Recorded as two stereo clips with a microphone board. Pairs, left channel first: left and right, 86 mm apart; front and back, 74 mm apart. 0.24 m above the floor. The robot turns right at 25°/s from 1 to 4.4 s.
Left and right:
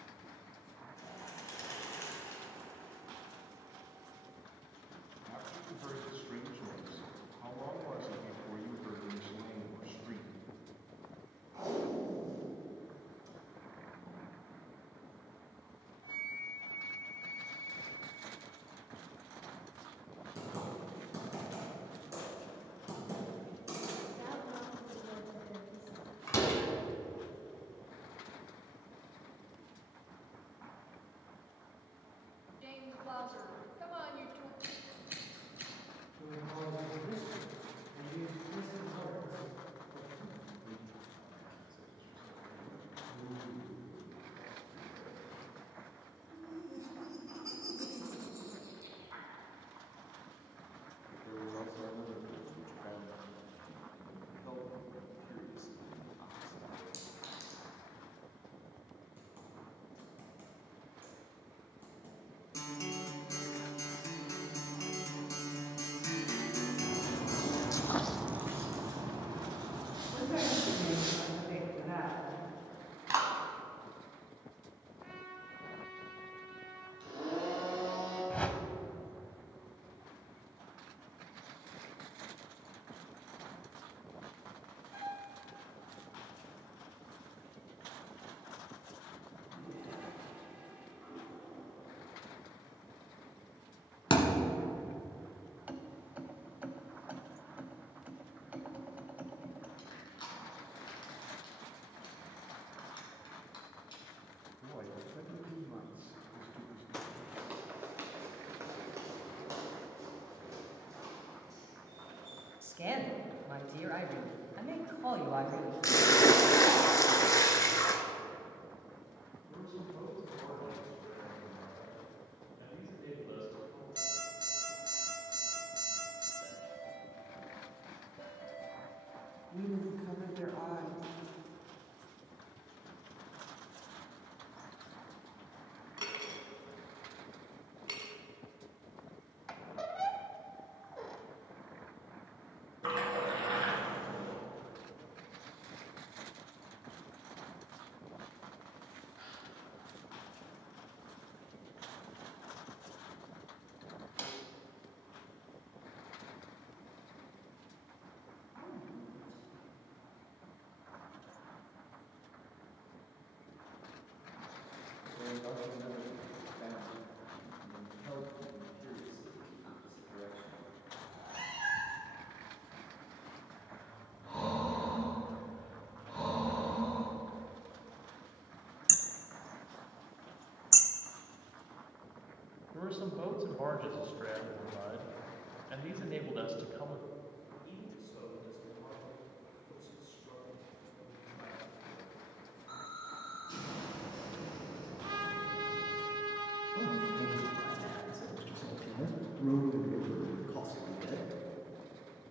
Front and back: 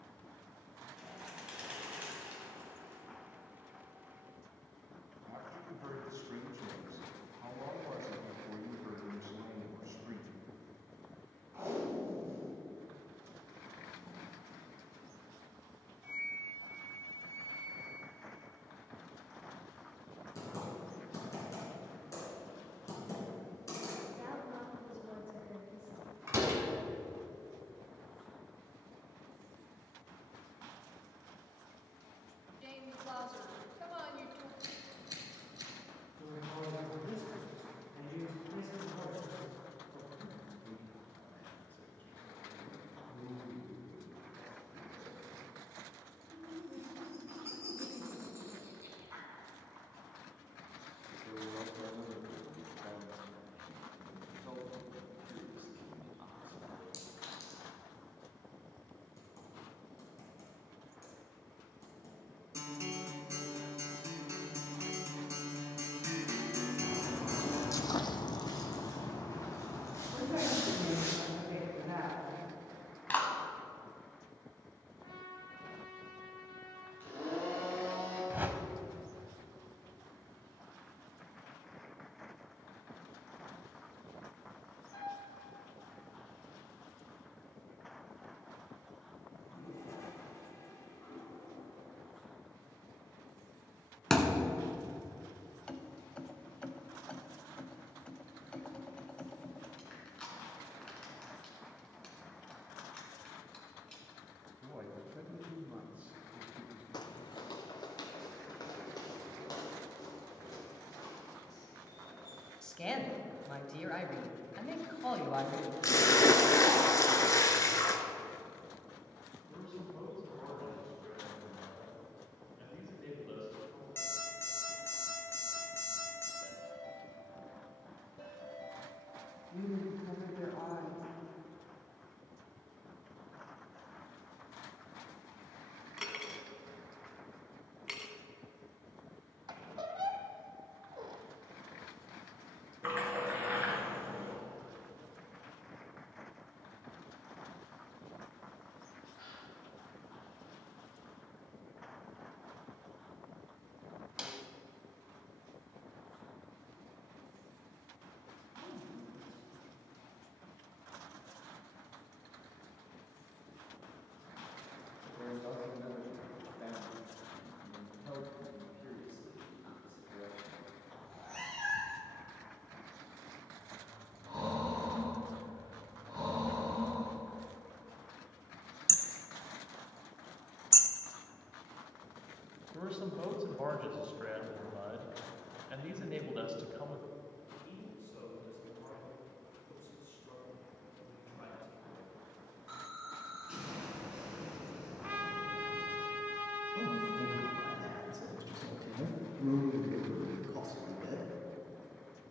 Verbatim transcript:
After you heard the strange noise, how long was it before you heard any slaying or screaming? James Blauser, come on, you tool. To avoid mysteries, I use tested words for food. Everyone else learn a little bit from your friends. Felt curious and honest. Boy, for twenty-two months, this took his patience. Scanlan, my dear Irene. I may call you Irene. We're supposed to party and spread happy vibes. Are these a day less to party? You've covered their eyes. But there was also another man with a family in the camp, and they impelled me imperiously in the opposite direction. There were some boats and barges astrand in the mud, and these enabled us to come with... Even so, it doesn't marvel that boats would struggle when we tried to board. Oh, thank you, my lad, said Mister Saltiner, rowing the river caustically dead.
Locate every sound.
1.0 s a bird: 100° left, 1.9 m; by 3.0 s 150° left, 1.9 m
5.3 s a man speaking: 160° right, 1.4 m
11.5 s tape being pulled: 130° right, 2.5 m
16.0 s a flute: 110° right, 2.5 m
20.4 s typing on a keyboard: 40° right, 3 m
24.1 s a woman speaking: 125° right, 1.2 m
26.3 s a door slam: 135° left, 1.7 m
32.6 s a woman speaking: 125° right, 1.2 m
34.6 s scissors: 155° right, 2.5 m
36.2 s a man speaking: 35° right, 4 m
40.2 s a man speaking: 65° right, 3 m
46.2 s laughter: 135° right, 2 m
51.1 s a man speaking: 125° left, 1.3 m
56.9 s a clink: 35° right, 2.5 m
59.2 s typing on a keyboard: 30° right, 2.5 m
62.5 s a guitar: 135° left, 1.1 m
66.8 s footsteps: 90° left, 1.4 m; by 71.1 s 55° right, 4 m
70.1 s a woman speaking: 155° right, 2.5 m
73.1 s a clap: 55° right, 1.2 m
75.0 s a trumpet: 5° right, 1.9 m
77.0 s a blender: 65° right, 3.5 m
78.3 s a whoosh: 150° left, 0.6 m
84.9 s a piano: 30° right, 3.5 m
89.3 s a toilet flushing: 25° right, 1.7 m
94.1 s a thud: 85° left, 1.0 m
95.7 s keys jangling: 55° right, 0.6 m
99.8 s crushing: 75° left, 2.5 m
104.6 s a man speaking: 135° right, 1.0 m
106.9 s footsteps: 5° left, 0.6 m; by 112.5 s 40° right, 5.5 m
112.6 s a man speaking: 70° right, 1.0 m
115.8 s a splash: 40° left, 0.8 m
119.5 s a man speaking: 80° right, 1.9 m
124.0 s an alarm clock: 60° right, 2.0 m
126.4 s a ringtone: 20° left, 4 m
129.5 s a woman speaking: straight ahead, 1.1 m
136.0 s cutlery clinking: 95° right, 1.0 m
139.5 s a squeak: 175° left, 0.8 m
142.8 s a splash: 120° right, 2 m
149.2 s a gasp: 15° right, 3.5 m
154.2 s a snare drum: 115° left, 0.7 m
158.6 s a woman speaking: 20° left, 4 m
165.1 s a man speaking: 40° left, 1.4 m
171.0 s a cat meowing: 80° right, 1.6 m
173.6 s breathing: 165° left, 3 m
178.9 s hammering: 145° right, 0.6 m
182.7 s a man speaking: 135° right, 0.9 m
187.6 s a man speaking: 50° left, 2.5 m
192.7 s an explosion: 105° left, 2.5 m
195.0 s a trumpet: 115° right, 0.9 m
196.8 s a man speaking: 150° left, 2.5 m